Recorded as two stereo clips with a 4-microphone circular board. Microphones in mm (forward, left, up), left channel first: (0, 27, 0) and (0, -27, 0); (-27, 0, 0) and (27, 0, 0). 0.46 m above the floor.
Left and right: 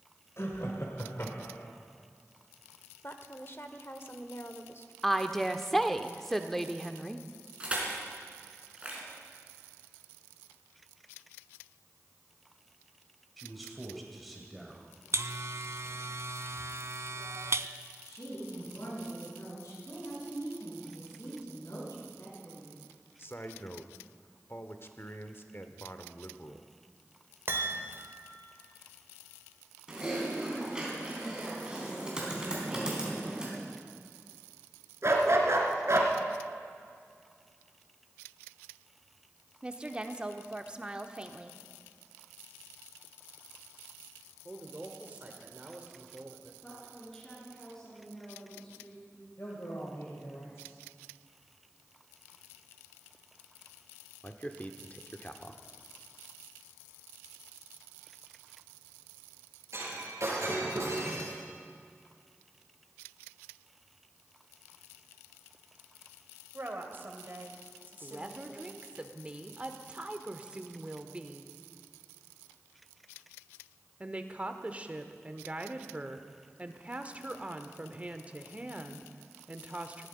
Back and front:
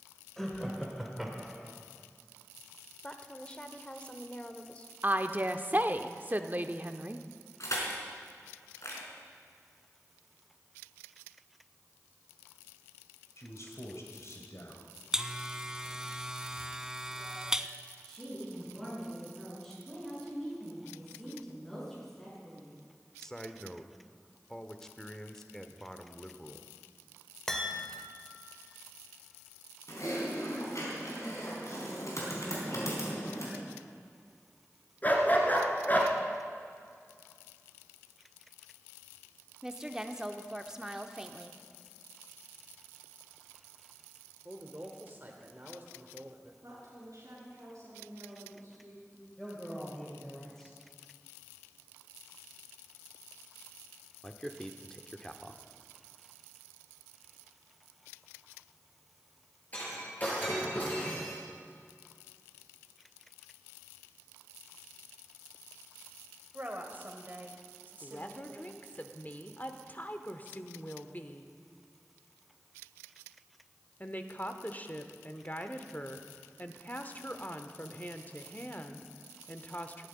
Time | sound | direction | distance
0.4 | laughter | 100° left | 2 m
3.0 | a woman speaking | 115° left | 1.1 m
5.0 | a woman speaking | 10° left | 0.8 m
7.6 | crushing | 155° right | 4 m
13.4 | a man speaking | straight behind | 1.9 m
15.1 | a buzzer | 75° right | 0.6 m
18.1 | a woman speaking | 100° left | 7 m
23.2 | a man speaking | 105° left | 1.0 m
27.5 | a chime | 100° right | 1.6 m
29.9 | typing on a keyboard | 165° right | 4 m
35.0 | a dog barking | 120° right | 2 m
39.6 | a woman speaking | 60° right | 0.8 m
44.5 | a man speaking | 40° right | 1.4 m
46.6 | a woman speaking | 20° left | 5 m
49.4 | a man speaking | 105° left | 2.5 m
54.2 | a man speaking | 115° left | 0.9 m
59.7 | breaking glass | 120° right | 6.5 m
66.5 | a woman speaking | 50° right | 2 m
68.0 | a woman speaking | 145° right | 1.2 m
74.0 | a woman speaking | 140° right | 1.0 m